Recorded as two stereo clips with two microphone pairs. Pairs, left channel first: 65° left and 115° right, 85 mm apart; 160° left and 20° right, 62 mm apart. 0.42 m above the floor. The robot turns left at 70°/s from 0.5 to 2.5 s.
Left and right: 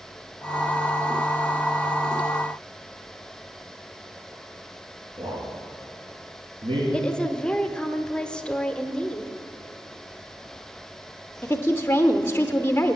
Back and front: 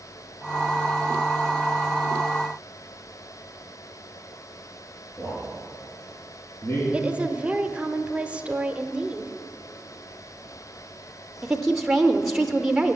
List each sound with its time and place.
5.2 s a man speaking: 135° right, 5 m
6.9 s a woman speaking: 5° left, 0.8 m
11.4 s a woman speaking: 50° left, 0.8 m